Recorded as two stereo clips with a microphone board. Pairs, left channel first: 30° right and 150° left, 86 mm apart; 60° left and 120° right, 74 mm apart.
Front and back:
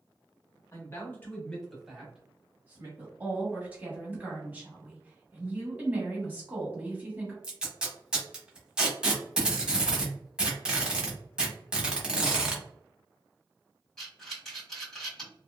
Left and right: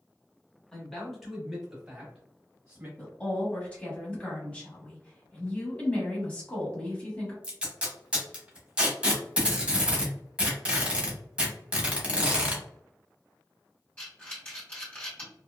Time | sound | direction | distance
0.7 | a man speaking | 20° right | 1.1 m
3.0 | a woman speaking | 105° left | 1.1 m
7.4 | tape being pulled | 155° right | 1.0 m
14.0 | breathing | 40° left | 1.6 m